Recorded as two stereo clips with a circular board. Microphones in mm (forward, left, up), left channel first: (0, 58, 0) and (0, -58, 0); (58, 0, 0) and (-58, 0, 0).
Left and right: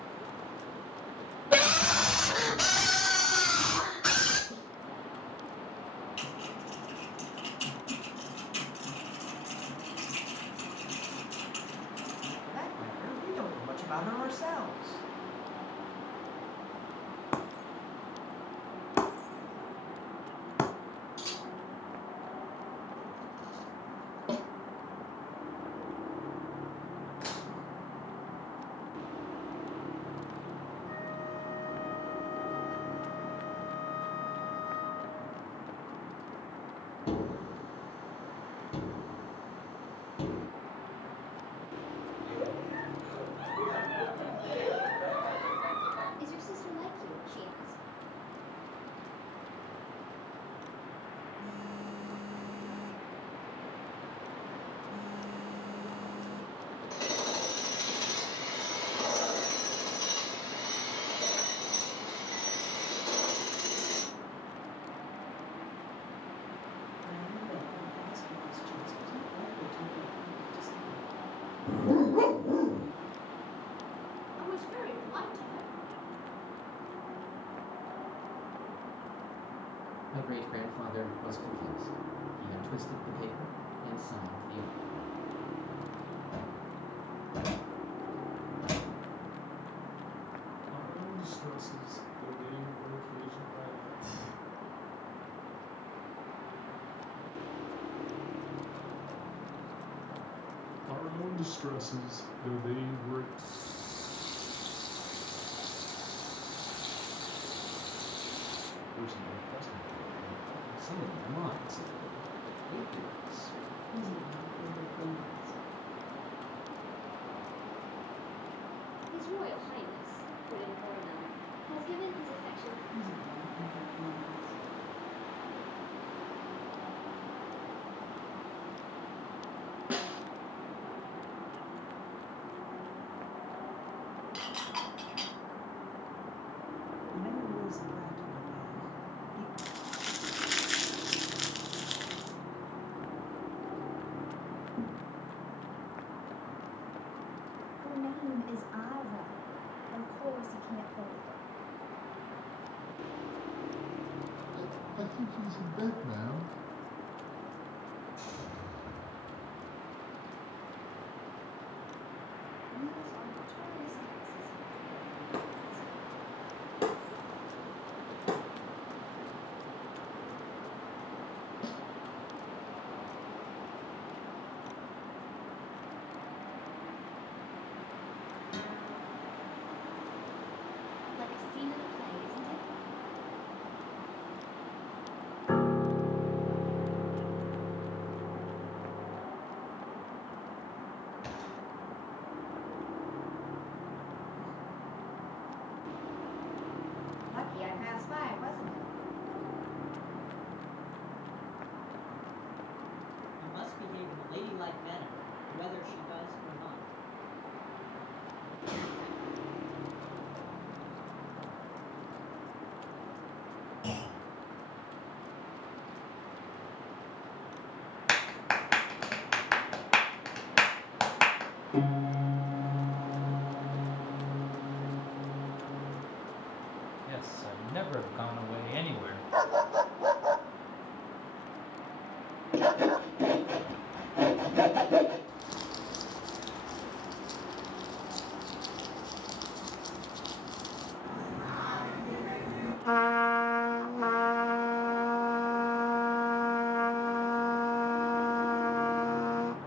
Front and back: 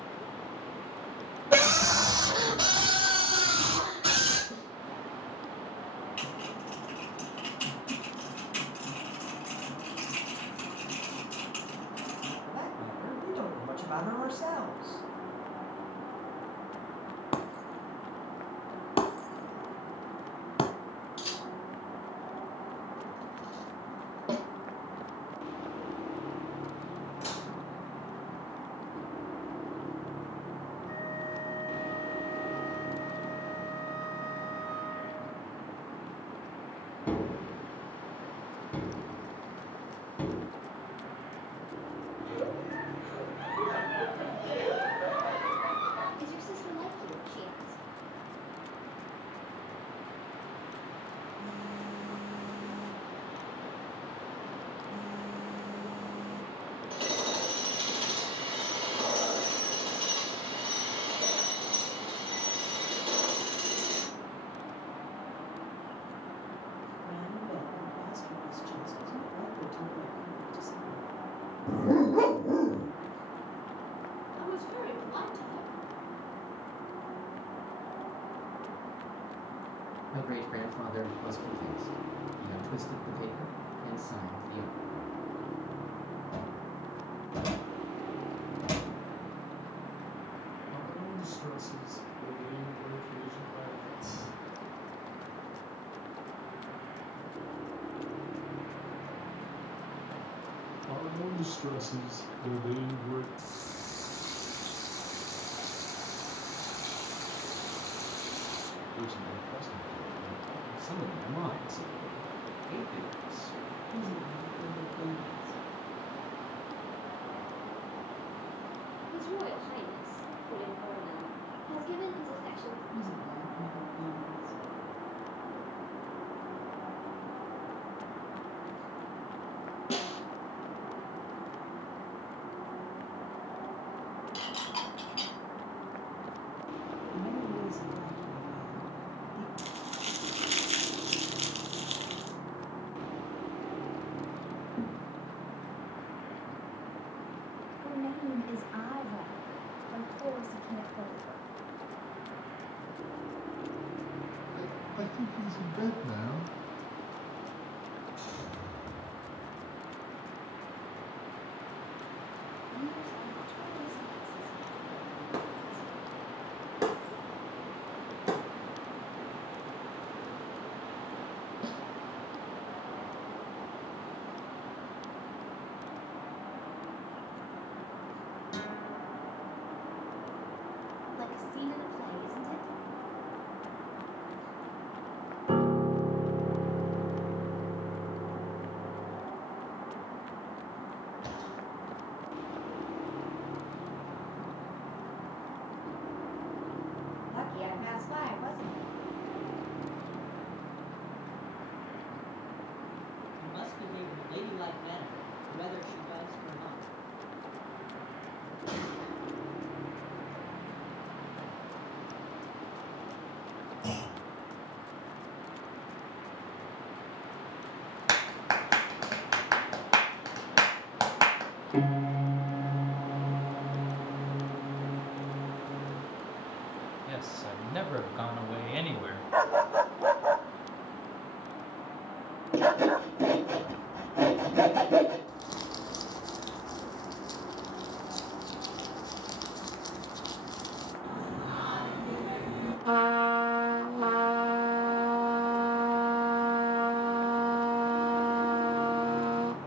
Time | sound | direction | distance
1.5 | a scream | 140° right | 1.0 m
4.5 | a snare drum | 65° left | 3.5 m
6.2 | typing on a keyboard | 75° left | 6 m
12.5 | a man speaking | 170° right | 2.5 m
17.3 | breaking glass | 25° left | 0.6 m
21.2 | a camera shutter | 30° left | 6.5 m
24.3 | a snare drum | 130° right | 2 m
27.2 | dishes clattering | 10° left | 2.5 m
30.9 | a flute | 45° left | 1.8 m
37.1 | tapping | 75° left | 0.6 m
42.2 | a giggle | 60° left | 5 m
46.2 | a woman speaking | 40° left | 4.5 m
51.4 | a phone buzzing | 110° right | 1.3 m
56.9 | hammering | 145° left | 3 m
67.0 | a woman speaking | 65° left | 6 m
71.7 | a dog barking | 60° left | 3.5 m
74.4 | a woman speaking | 10° right | 3 m
80.1 | a man speaking | 50° left | 2.5 m
86.3 | a cupboard door | 45° left | 4 m
90.7 | a man speaking | 55° left | 4 m
94.0 | breathing | 160° right | 1.3 m
100.9 | a man speaking | 170° right | 2.5 m
103.4 | a running tap | 60° left | 1.6 m
108.8 | a man speaking | 75° left | 5 m
110.7 | a man speaking | 105° right | 1.6 m
113.9 | a woman speaking | 30° left | 5.5 m
119.1 | a woman speaking | 45° left | 6 m
122.9 | a woman speaking | 25° left | 3.5 m
129.9 | a snare drum | 15° right | 0.9 m
134.3 | dishes clattering | 10° right | 1.8 m
137.1 | a woman speaking | 5° right | 3 m
139.6 | crumpling | straight behind | 0.9 m
144.8 | a thud | 65° right | 1.4 m
147.8 | a woman speaking | 135° right | 1.2 m
154.6 | a man speaking | 55° right | 1.9 m
158.2 | an explosion | 25° left | 6.5 m
162.7 | a woman speaking | 25° right | 2.0 m
165.3 | breaking glass | 125° left | 2.5 m
171.6 | a snare drum | 135° left | 0.5 m
178.5 | a guitar | 50° left | 2 m
181.2 | a woman speaking | 20° left | 1.5 m
185.5 | a piano | 155° left | 0.8 m
191.2 | a gunshot | straight behind | 1.6 m
197.3 | a woman speaking | 5° left | 4 m
203.4 | a woman speaking | 35° left | 2.5 m
208.7 | a gunshot | 45° left | 4 m
213.8 | a clunk | 55° left | 4 m
218.1 | a clap | 175° left | 1.2 m
221.7 | a piano | 80° left | 4.5 m
227.1 | a man speaking | 105° left | 1.4 m
229.3 | a dog barking | 120° right | 0.5 m
232.5 | sawing | 135° right | 1.0 m
235.3 | crumpling | 45° left | 0.7 m
241.0 | singing | 150° right | 1.6 m
242.8 | a trumpet | 150° left | 1.1 m